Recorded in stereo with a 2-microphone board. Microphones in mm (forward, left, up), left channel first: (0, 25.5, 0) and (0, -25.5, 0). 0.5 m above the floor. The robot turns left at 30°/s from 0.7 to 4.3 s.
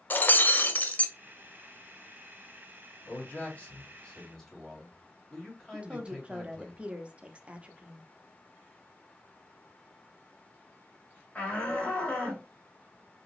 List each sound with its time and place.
0.1 s breaking glass: 40° left (ahead or behind), 0.9 m; by 1.1 s 30° left (ahead or behind), 0.9 m
3.1 s a man speaking: 45° left, 2 m; by 6.7 s 5° left, 2 m
5.7 s a woman speaking: 25° right (ahead or behind), 0.7 m
11.3 s a shout: 25° left (ahead or behind), 2.5 m